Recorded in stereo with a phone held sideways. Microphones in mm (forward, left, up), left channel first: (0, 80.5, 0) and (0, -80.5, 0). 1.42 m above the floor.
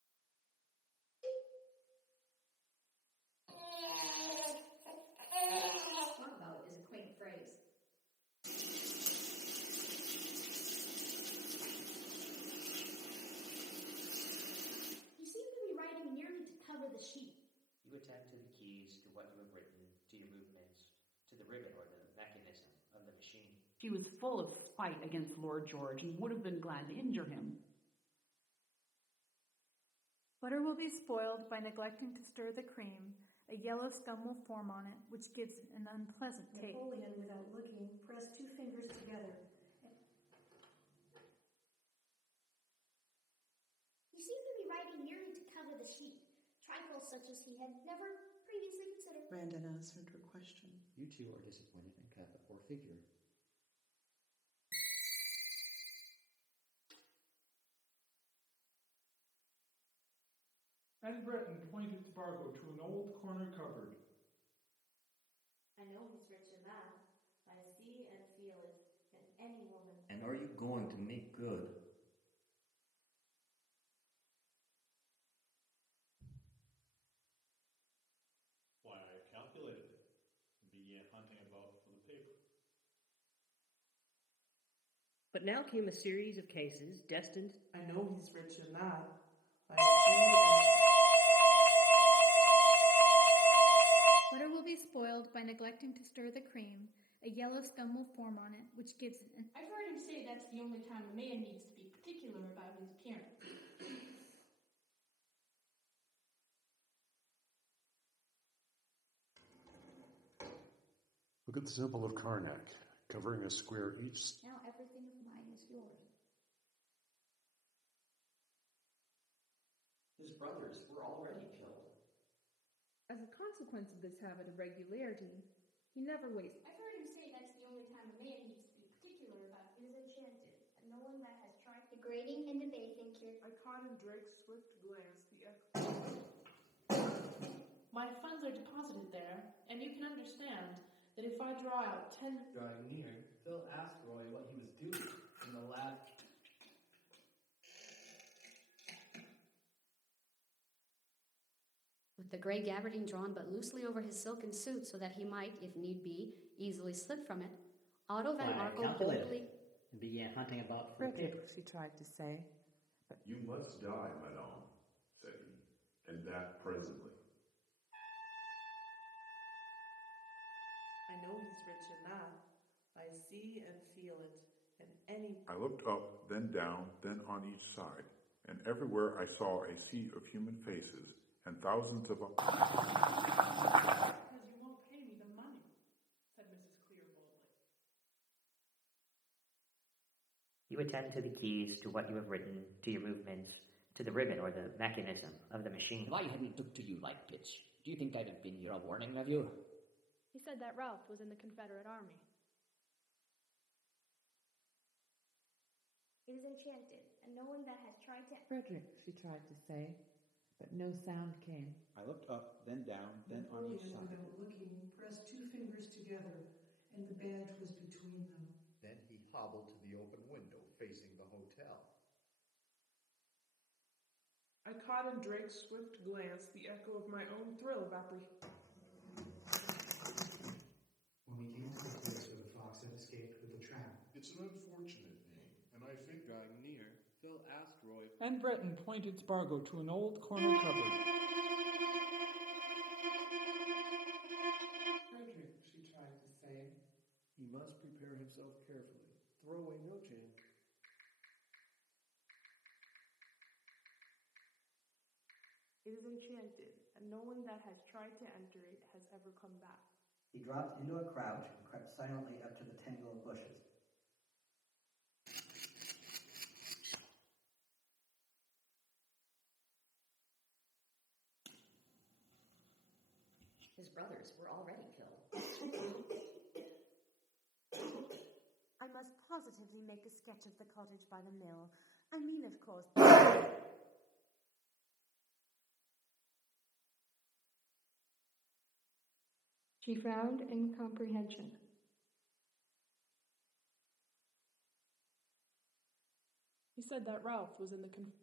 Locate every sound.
1.2 s a cowbell: 5° right (ahead or behind), 5 m
3.5 s a baby crying: 10° right (ahead or behind), 3 m
6.2 s a woman speaking: 70° right (ahead or behind), 3.5 m
8.4 s frying: 20° right (ahead or behind), 4.5 m
15.2 s a woman speaking: 30° left (ahead or behind), 1.5 m
17.8 s a man speaking: 30° right (ahead or behind), 2 m
23.8 s a woman speaking: 10° left (ahead or behind), 1.0 m
30.4 s a woman speaking: 15° left (ahead or behind), 0.7 m
36.5 s a woman speaking: 15° right (ahead or behind), 3 m
38.9 s a sliding door: 25° right (ahead or behind), 1.5 m
44.1 s a woman speaking: 55° right (ahead or behind), 2 m
49.3 s a woman speaking: 5° left (ahead or behind), 1.4 m
51.0 s a man speaking: 60° right (ahead or behind), 0.8 m
54.7 s a ringtone: 10° right (ahead or behind), 2.5 m
56.9 s a snare drum: 25° right (ahead or behind), 5.5 m
61.0 s a man speaking: 5° right (ahead or behind), 2.5 m
65.8 s a woman speaking: 55° right (ahead or behind), 2.5 m
70.1 s a man speaking: 60° left (ahead or behind), 1.7 m
76.2 s a thud: 65° right (ahead or behind), 2.5 m
78.8 s a man speaking: 45° right (ahead or behind), 1.9 m
85.3 s a man speaking: 70° left (ahead or behind), 0.6 m
87.7 s a woman speaking: 80° right, 1.6 m
89.8 s an alarm: 15° left (ahead or behind), 0.9 m
94.3 s a woman speaking: 65° left (ahead or behind), 0.5 m
99.5 s a woman speaking: 5° right (ahead or behind), 5 m
103.4 s throat clearing: 85° right, 1.3 m
109.4 s a drawer: 20° right (ahead or behind), 1.7 m
111.5 s a man speaking: 25° right (ahead or behind), 0.6 m
114.4 s a woman speaking: 55° right (ahead or behind), 1.8 m
120.2 s a woman speaking: 40° right (ahead or behind), 3 m
123.1 s a woman speaking: 85° left, 0.5 m
126.6 s a woman speaking: 25° right (ahead or behind), 4 m
129.8 s a woman speaking: 20° left (ahead or behind), 5.5 m
131.9 s a woman speaking: 5° left (ahead or behind), 4.5 m
133.4 s a woman speaking: 20° left (ahead or behind), 1.7 m
135.7 s a thud: 20° right (ahead or behind), 4.5 m
137.9 s a woman speaking: 35° right (ahead or behind), 2.5 m
142.5 s a man speaking: 20° left (ahead or behind), 5 m
144.9 s chewing: 15° left (ahead or behind), 4.5 m
147.6 s a squeak: 75° right (ahead or behind), 2 m
152.2 s a woman speaking: centre (ahead or behind), 1.1 m
158.4 s a man speaking: 65° left (ahead or behind), 0.9 m
161.0 s a woman speaking: 20° right (ahead or behind), 0.6 m
163.2 s a man speaking: 10° right (ahead or behind), 2 m
167.9 s a trumpet: 50° left (ahead or behind), 1.8 m
171.1 s a woman speaking: 70° right (ahead or behind), 1.3 m
175.5 s a man speaking: 15° left (ahead or behind), 0.8 m
182.4 s boiling: 30° right (ahead or behind), 0.6 m
184.2 s a woman speaking: 80° right, 2.5 m
190.7 s a man speaking: 10° right (ahead or behind), 0.9 m
196.1 s a man speaking: 35° right (ahead or behind), 0.6 m
200.3 s a woman speaking: 5° left (ahead or behind), 0.6 m
206.3 s a woman speaking: 50° left (ahead or behind), 1.0 m
208.5 s a woman speaking: 50° right (ahead or behind), 0.5 m
211.9 s a man speaking: 40° right (ahead or behind), 0.5 m
213.2 s a woman speaking: 85° right, 3.5 m
218.8 s a man speaking: 70° left (ahead or behind), 1.1 m
224.7 s a woman speaking: 80° right, 1.1 m
228.4 s a cupboard door: 20° left (ahead or behind), 0.5 m
231.3 s a man speaking: 75° right (ahead or behind), 4 m
234.1 s a man speaking: 5° right (ahead or behind), 3.5 m
236.3 s a man speaking: 60° left (ahead or behind), 0.8 m
238.2 s a man speaking: 35° right (ahead or behind), 0.6 m
240.4 s a violin: 55° right (ahead or behind), 0.5 m
245.1 s a woman speaking: 70° right (ahead or behind), 3 m
247.4 s a man speaking: 60° right (ahead or behind), 1.2 m
250.4 s typing on a keyboard: 55° right (ahead or behind), 2.0 m
255.8 s a woman speaking: 15° right (ahead or behind), 1.1 m
260.3 s a man speaking: 20° left (ahead or behind), 3 m
265.3 s a camera shutter: 65° right (ahead or behind), 0.5 m
271.4 s writing: 40° right (ahead or behind), 1.7 m
273.8 s a woman speaking: 75° right (ahead or behind), 1.4 m
275.3 s a cough: 20° left (ahead or behind), 4.5 m
278.8 s a woman speaking: 20° left (ahead or behind), 0.6 m
283.0 s a scream: 25° right (ahead or behind), 0.6 m
289.8 s a woman speaking: 10° left (ahead or behind), 0.9 m
296.8 s a woman speaking: 30° right (ahead or behind), 0.5 m